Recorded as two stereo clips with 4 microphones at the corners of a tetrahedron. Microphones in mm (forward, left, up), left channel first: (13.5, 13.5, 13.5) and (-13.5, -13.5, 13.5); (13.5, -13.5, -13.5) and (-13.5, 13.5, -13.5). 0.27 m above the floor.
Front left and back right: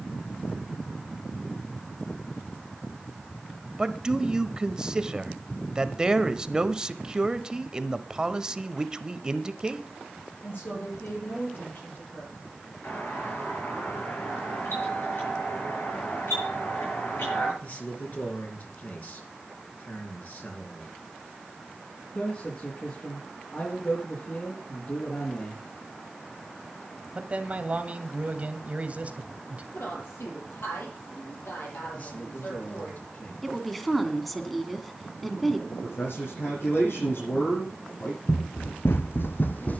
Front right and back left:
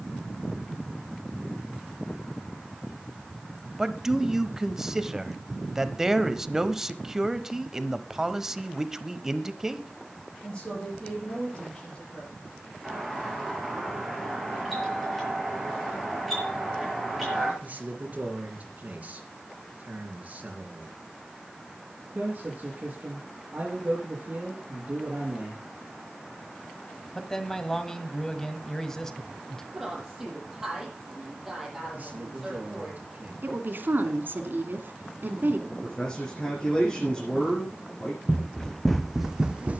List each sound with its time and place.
3.8 s a man speaking: 170° right, 1.0 m
10.4 s a woman speaking: 20° left, 9.5 m
12.8 s a doorbell: 40° left, 7.5 m
17.6 s a man speaking: 85° left, 4 m
22.1 s a man speaking: 90° left, 4.5 m
27.1 s a man speaking: 115° right, 1.8 m
29.7 s a woman speaking: 55° left, 7 m
31.9 s a man speaking: 85° left, 5.5 m
33.4 s a woman speaking: 135° left, 2 m
35.7 s a man speaking: 25° left, 9 m
38.3 s running footsteps: 20° left, 1.1 m; by 39.8 s 90° left, 0.6 m